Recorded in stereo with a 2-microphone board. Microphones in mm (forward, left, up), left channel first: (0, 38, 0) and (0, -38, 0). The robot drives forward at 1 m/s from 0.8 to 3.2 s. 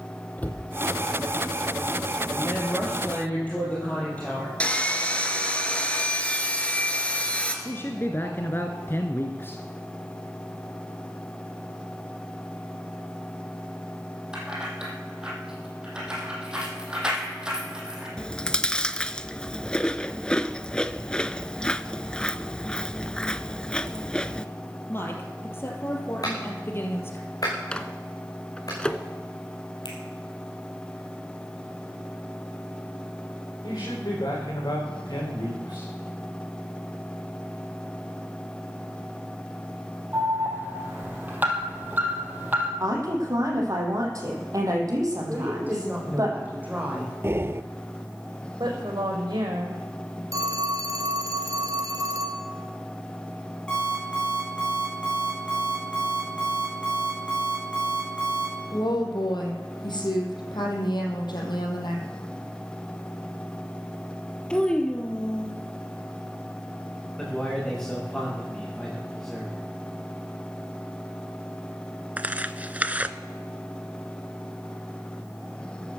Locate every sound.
0.4 s a cupboard door: 20° left (ahead or behind), 1.6 m
2.3 s a woman speaking: 25° left (ahead or behind), 3 m; by 4.5 s 20° left (ahead or behind), 4 m
4.6 s sawing: 15° left (ahead or behind), 2.5 m
7.7 s a man speaking: 30° left (ahead or behind), 1.3 m
14.3 s keys jangling: 10° right (ahead or behind), 4 m
18.2 s chewing: 10° left (ahead or behind), 0.5 m
24.9 s a woman speaking: 30° left (ahead or behind), 3 m
26.2 s a clap: 50° left (ahead or behind), 7 m
27.7 s a microwave: 15° left (ahead or behind), 1.1 m
29.9 s a finger snap: 70° left (ahead or behind), 3 m
33.6 s a man speaking: 60° left (ahead or behind), 9.5 m
40.1 s an alarm: 25° right (ahead or behind), 3.5 m
42.8 s a woman speaking: 50° right (ahead or behind), 5 m
45.3 s a woman speaking: 20° right (ahead or behind), 6.5 m
47.2 s breathing: 35° right (ahead or behind), 0.7 m
48.6 s a woman speaking: 60° right (ahead or behind), 5 m
50.3 s a phone ringing: 45° right (ahead or behind), 2.5 m
53.7 s an alarm clock: 10° left (ahead or behind), 6.5 m
58.7 s a woman speaking: 70° left (ahead or behind), 4 m
64.5 s a child speaking: 10° left (ahead or behind), 2 m
67.2 s a man speaking: 10° left (ahead or behind), 9.5 m
72.2 s tearing paper: 20° right (ahead or behind), 0.7 m